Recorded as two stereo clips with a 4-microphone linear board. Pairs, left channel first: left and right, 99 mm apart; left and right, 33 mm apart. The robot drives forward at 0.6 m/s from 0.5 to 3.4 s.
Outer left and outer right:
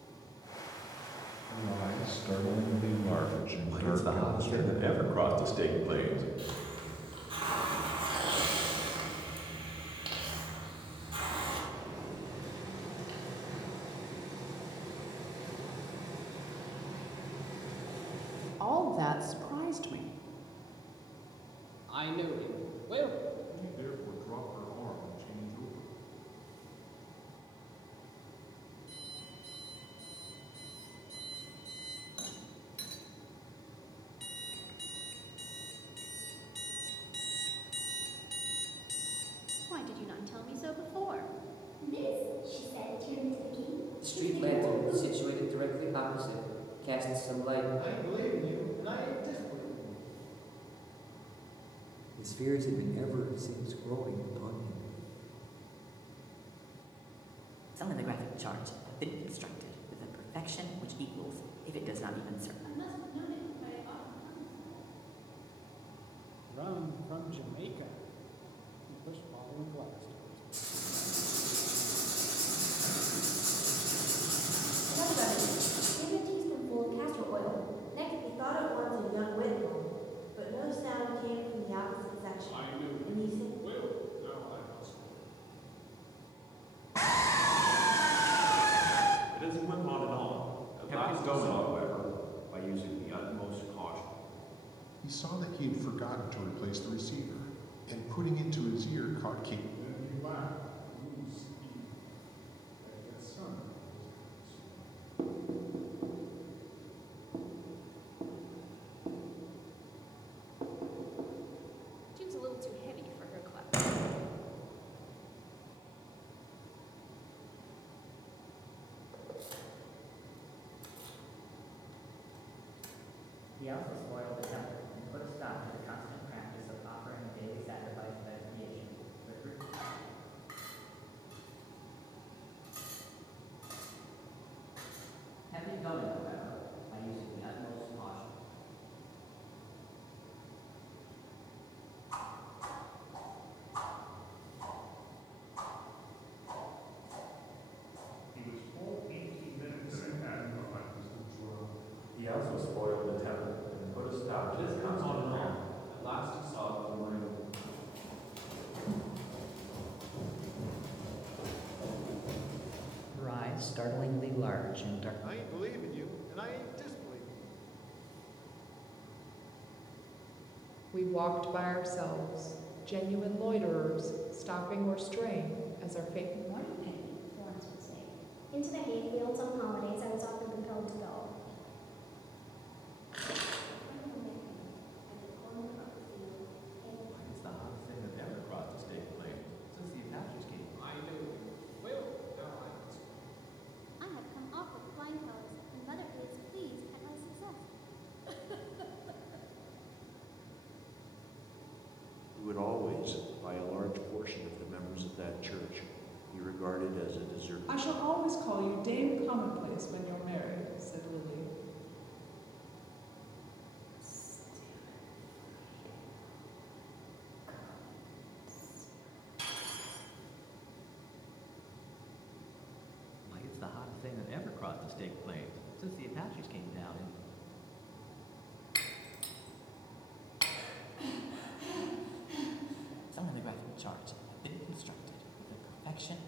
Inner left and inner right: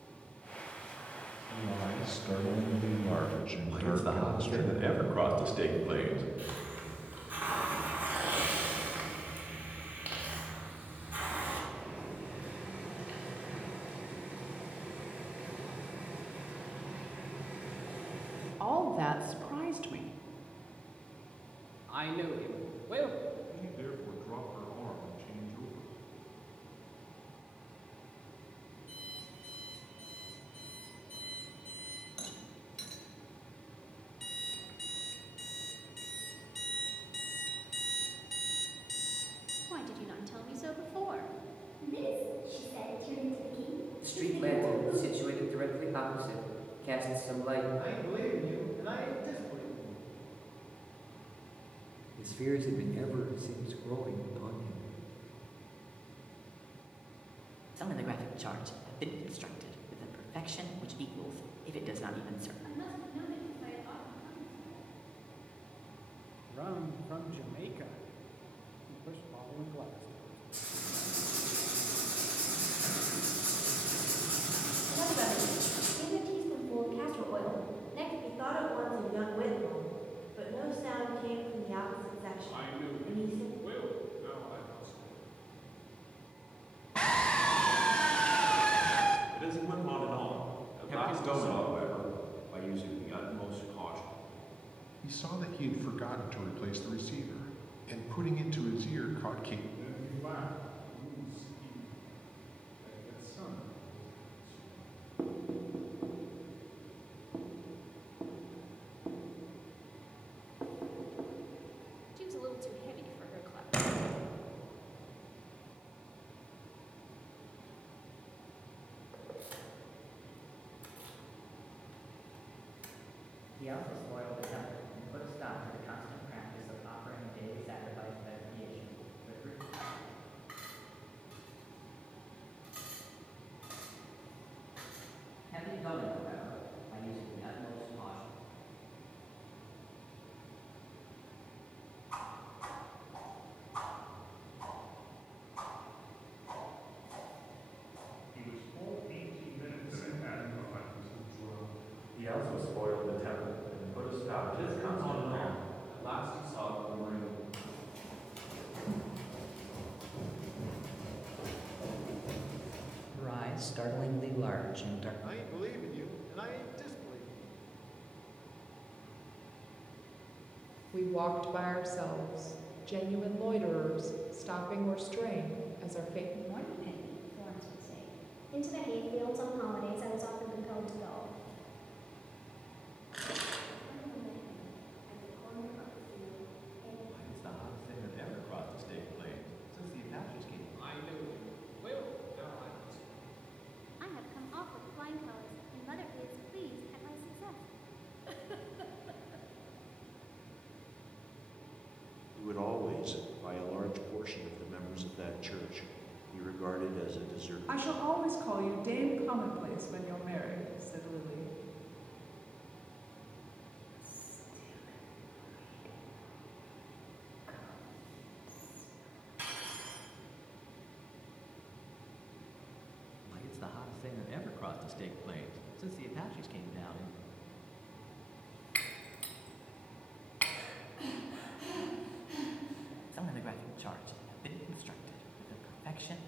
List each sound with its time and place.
1.5 s a man speaking: 10° left (ahead or behind), 1.3 m; by 4.7 s 25° left (ahead or behind), 0.5 m
3.6 s a man speaking: 30° right (ahead or behind), 1.0 m
6.4 s a hiss: 60° right (ahead or behind), 1.0 m
11.7 s boiling: 40° right (ahead or behind), 1.6 m
18.6 s a woman speaking: 40° right (ahead or behind), 0.6 m
21.9 s a man speaking: 65° right (ahead or behind), 0.7 m
23.5 s a man speaking: 35° left (ahead or behind), 1.1 m
28.9 s an alarm clock: 70° right (ahead or behind), 2.5 m
32.2 s a rattle: 15° left (ahead or behind), 0.9 m
34.2 s an alarm clock: centre (ahead or behind), 1.1 m
39.7 s a woman speaking: 15° right (ahead or behind), 0.7 m
41.8 s a woman speaking: 75° right (ahead or behind), 2.5 m
44.0 s a man speaking: 55° right (ahead or behind), 1.2 m
47.8 s a man speaking: 60° right (ahead or behind), 2 m
52.2 s a man speaking: 35° right (ahead or behind), 0.8 m
57.8 s a man speaking: 25° right (ahead or behind), 0.6 m
62.6 s a woman speaking: 65° right (ahead or behind), 2.0 m
66.5 s a man speaking: 65° right (ahead or behind), 0.5 m
70.5 s writing: 65° right (ahead or behind), 2.5 m
74.9 s a woman speaking: 40° right (ahead or behind), 1.5 m
78.2 s a woman speaking: 40° right (ahead or behind), 1.2 m
82.5 s a man speaking: 75° right (ahead or behind), 1.9 m
87.0 s a scream: 30° left (ahead or behind), 0.7 m
89.3 s a man speaking: 20° right (ahead or behind), 1.3 m
90.9 s a man speaking: 20° right (ahead or behind), 1.6 m
95.0 s a man speaking: 40° left (ahead or behind), 0.7 m
99.7 s a man speaking: 65° right (ahead or behind), 1.4 m
105.2 s knocking: 70° right (ahead or behind), 0.7 m
112.2 s a woman speaking: 5° right (ahead or behind), 0.7 m
113.7 s a door slam: 25° left (ahead or behind), 0.8 m
119.1 s keys jangling: 50° right (ahead or behind), 1.1 m
123.6 s a man speaking: 30° right (ahead or behind), 1.1 m
129.6 s dishes clattering: 40° right (ahead or behind), 1.5 m
135.5 s a man speaking: 30° left (ahead or behind), 1.3 m
142.1 s a whoosh: 30° left (ahead or behind), 1.6 m
148.3 s a man speaking: 20° left (ahead or behind), 1.1 m
149.8 s a man speaking: 70° right (ahead or behind), 1.9 m
152.2 s a man speaking: 65° right (ahead or behind), 2.5 m
154.5 s a man speaking: 55° right (ahead or behind), 2 m
157.5 s running footsteps: 20° left (ahead or behind), 1.6 m; by 163.0 s 10° right (ahead or behind), 5 m
163.1 s a man speaking: 10° left (ahead or behind), 0.7 m
165.2 s a man speaking: 5° left (ahead or behind), 0.7 m
170.9 s a woman speaking: 5° left (ahead or behind), 0.6 m
176.3 s a woman speaking: 30° left (ahead or behind), 0.9 m
178.5 s a woman speaking: 20° left (ahead or behind), 0.7 m
181.5 s crumpling: 10° right (ahead or behind), 1.3 m
183.7 s a woman speaking: 80° right, 2.5 m
187.1 s a man speaking: 25° left (ahead or behind), 1.2 m
190.8 s a man speaking: 35° right (ahead or behind), 1.4 m
194.0 s a woman speaking: 45° right (ahead or behind), 0.6 m
198.3 s a giggle: 45° right (ahead or behind), 0.6 m
202.4 s a man speaking: 20° right (ahead or behind), 0.7 m
207.7 s a woman speaking: 85° right, 1.0 m
214.0 s whispering: 45° right (ahead or behind), 1.3 m
219.4 s cutlery clinking: 85° right, 2 m
223.2 s a man speaking: 15° left (ahead or behind), 0.6 m
228.8 s breaking glass: 45° left (ahead or behind), 0.7 m
230.6 s breathing: 5° left (ahead or behind), 2 m
233.1 s a man speaking: 55° left (ahead or behind), 0.5 m